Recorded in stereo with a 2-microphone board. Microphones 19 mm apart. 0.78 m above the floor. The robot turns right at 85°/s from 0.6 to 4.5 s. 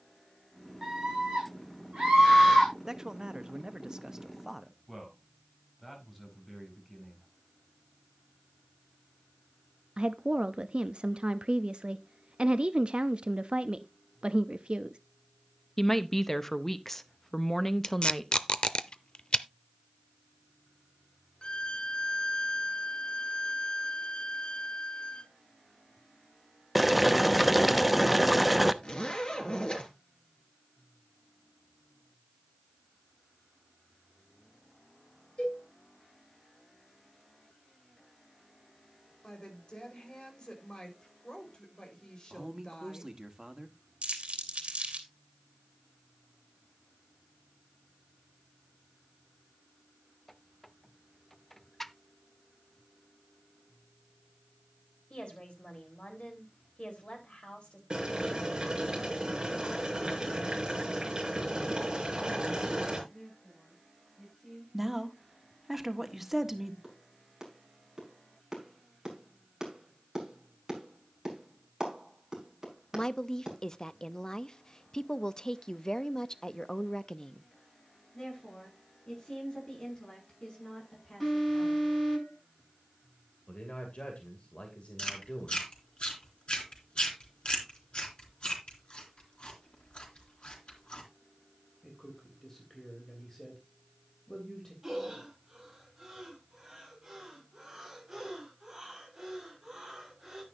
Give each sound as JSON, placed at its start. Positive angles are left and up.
{"t": 0.8, "sound": "a scream", "azimuth_deg": -170, "distance_m": 5.0}
{"t": 2.9, "sound": "a man speaking", "azimuth_deg": -150, "distance_m": 0.9}
{"t": 4.9, "sound": "a man speaking", "side_deg": 10, "distance_m": 8.5}
{"t": 10.0, "sound": "a woman speaking", "side_deg": -50, "distance_m": 0.6}
{"t": 15.8, "sound": "a woman speaking", "side_deg": 15, "distance_m": 0.8}
{"t": 17.8, "sound": "tape being pulled", "side_deg": 45, "distance_m": 0.6}
{"t": 21.4, "sound": "a violin", "side_deg": 45, "distance_m": 0.6}
{"t": 26.8, "sound": "boiling", "side_deg": 0, "distance_m": 0.7}
{"t": 28.8, "sound": "a zipper", "side_deg": 45, "distance_m": 3.5}
{"t": 35.4, "sound": "a cowbell", "side_deg": 70, "distance_m": 7.0}
{"t": 39.2, "sound": "a woman speaking", "side_deg": 45, "distance_m": 4.0}
{"t": 42.3, "sound": "a man speaking", "side_deg": -30, "distance_m": 1.4}
{"t": 44.0, "sound": "crumpling", "side_deg": -70, "distance_m": 2.5}
{"t": 50.3, "sound": "a squeak", "side_deg": 5, "distance_m": 0.5}
{"t": 55.1, "sound": "a woman speaking", "side_deg": 65, "distance_m": 4.0}
{"t": 57.9, "sound": "boiling", "side_deg": -30, "distance_m": 5.0}
{"t": 63.1, "sound": "a woman speaking", "side_deg": 20, "distance_m": 8.0}
{"t": 64.7, "sound": "a woman speaking", "side_deg": -15, "distance_m": 1.5}
{"t": 66.8, "sound": "a clap", "side_deg": -20, "distance_m": 5.0}
{"t": 72.9, "sound": "a woman speaking", "side_deg": 35, "distance_m": 0.6}
{"t": 78.1, "sound": "a woman speaking", "side_deg": 45, "distance_m": 6.5}
{"t": 81.2, "sound": "an alarm", "side_deg": 20, "distance_m": 8.5}
{"t": 83.5, "sound": "a man speaking", "side_deg": 80, "distance_m": 2.5}
{"t": 85.0, "sound": "chewing", "side_deg": 50, "distance_m": 3.5}
{"t": 91.8, "sound": "a man speaking", "side_deg": 25, "distance_m": 3.5}
{"t": 94.8, "sound": "breathing", "side_deg": -5, "distance_m": 5.0}